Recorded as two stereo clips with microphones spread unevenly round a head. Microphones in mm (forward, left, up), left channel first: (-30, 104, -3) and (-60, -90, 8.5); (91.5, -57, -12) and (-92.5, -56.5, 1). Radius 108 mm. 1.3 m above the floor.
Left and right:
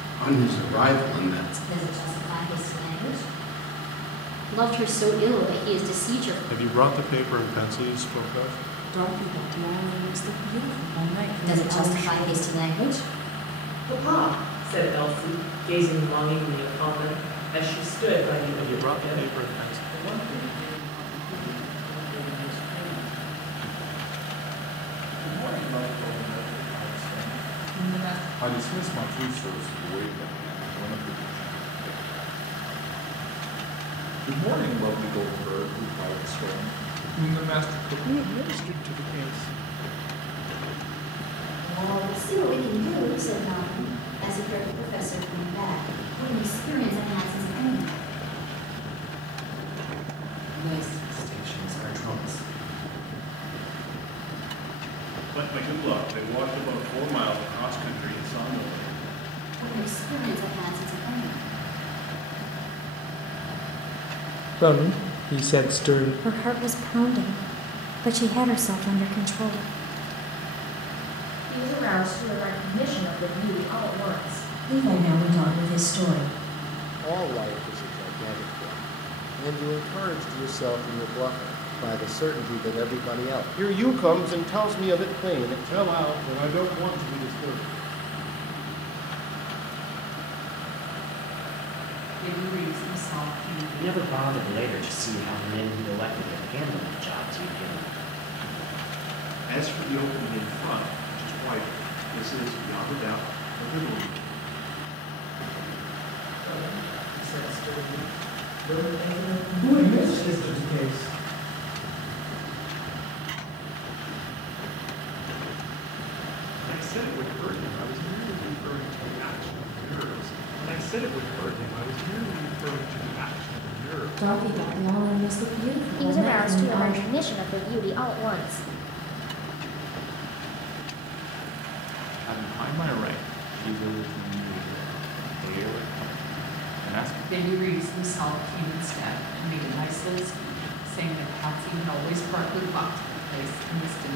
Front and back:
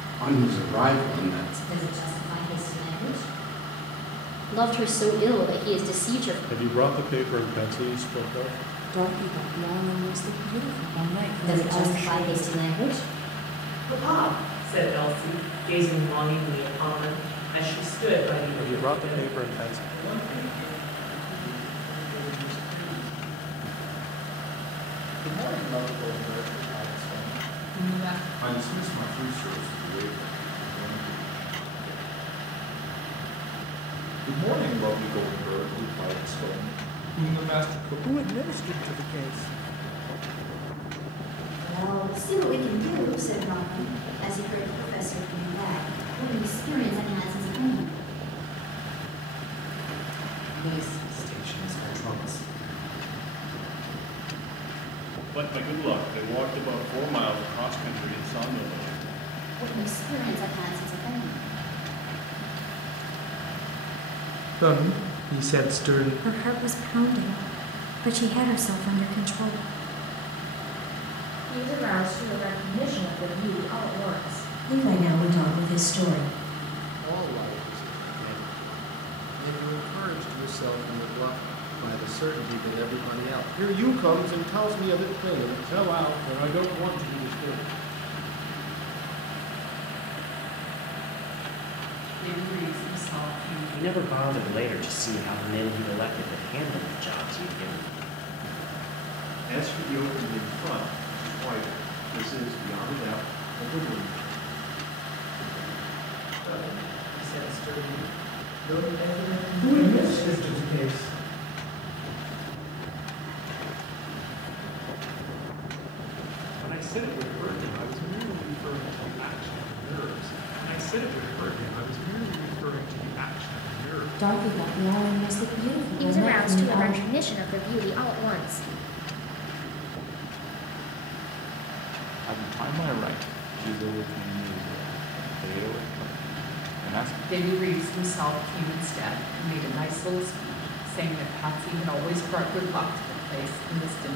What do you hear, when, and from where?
0.2 s a man speaking: 100° left, 1.4 m
1.7 s a woman speaking: 60° left, 1.8 m
4.5 s a woman speaking: 65° right, 2 m
6.5 s a man speaking: 55° left, 0.5 m
8.9 s a woman speaking: 130° right, 1.1 m
11.5 s a woman speaking: 85° left, 1.6 m
13.9 s a woman speaking: 35° left, 2.5 m
18.6 s a man speaking: 75° right, 0.7 m
19.9 s a man speaking: 30° right, 1.6 m
25.2 s a man speaking: 85° right, 2 m
28.4 s a man speaking: 145° left, 0.9 m
34.3 s a man speaking: 135° right, 1.1 m
38.0 s a woman speaking: 65° right, 0.5 m
41.6 s a woman speaking: 30° left, 3 m
46.2 s a woman speaking: 90° left, 4 m
50.5 s a man speaking: 50° right, 2 m
55.3 s a man speaking: 125° right, 1.4 m
59.6 s a woman speaking: 70° right, 3 m
64.6 s a woman speaking: 145° left, 0.7 m
66.2 s a woman speaking: 175° right, 0.8 m
71.5 s a woman speaking: 75° left, 1.1 m
74.7 s a woman speaking: 45° right, 2 m
77.0 s a man speaking: 155° left, 0.7 m
83.6 s a man speaking: 170° left, 0.8 m
85.7 s a man speaking: 150° right, 0.8 m
92.2 s a woman speaking: 45° left, 2.5 m
93.7 s a man speaking: 40° right, 1.3 m
99.5 s a man speaking: 90° left, 1.4 m
106.5 s a woman speaking: 35° left, 2.0 m
109.6 s a woman speaking: 40° left, 1.2 m
116.6 s a man speaking: 115° right, 1.4 m
120.6 s a man speaking: 10° right, 1.1 m
124.2 s a woman speaking: 45° right, 1.3 m
126.0 s a woman speaking: 20° left, 0.6 m
132.3 s a man speaking: 115° right, 0.9 m
137.3 s a woman speaking: 100° right, 2 m